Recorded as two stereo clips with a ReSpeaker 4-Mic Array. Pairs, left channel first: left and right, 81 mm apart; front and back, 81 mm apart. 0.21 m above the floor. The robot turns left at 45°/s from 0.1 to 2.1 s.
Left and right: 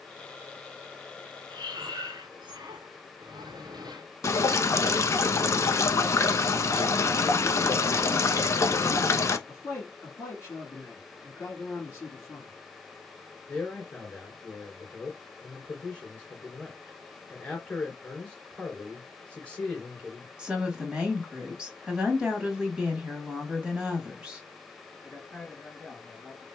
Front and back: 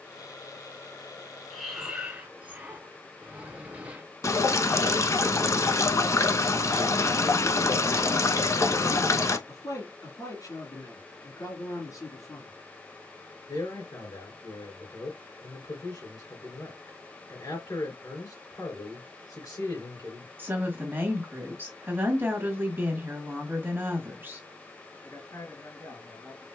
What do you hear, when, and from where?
1.5 s breathing: 85° right, 0.8 m; by 5.2 s 110° right, 0.8 m
4.2 s dripping: 45° left, 0.5 m
9.5 s a man speaking: 35° left, 3 m
13.5 s a man speaking: 15° left, 3 m
20.4 s a woman speaking: 155° right, 1.2 m
25.0 s a man speaking: 20° left, 3.5 m